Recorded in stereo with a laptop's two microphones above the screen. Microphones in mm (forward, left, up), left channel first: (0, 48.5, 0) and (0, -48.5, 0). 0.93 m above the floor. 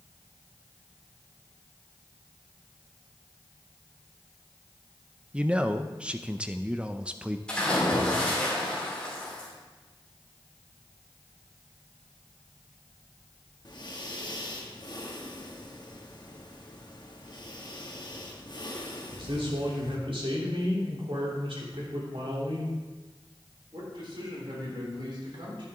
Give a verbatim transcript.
You know, she continued, almost pleading. Is this all you have to say to me? Inquired Mister Pickwick mildly. What decision have you been pleased to come to?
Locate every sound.
5.3 s a man speaking: 10° right (ahead or behind), 0.5 m
7.5 s a splash: 10° left (ahead or behind), 3 m
13.7 s breathing: 55° left (ahead or behind), 1.8 m
19.1 s a man speaking: 70° right (ahead or behind), 3 m
23.7 s a man speaking: 60° right (ahead or behind), 3.5 m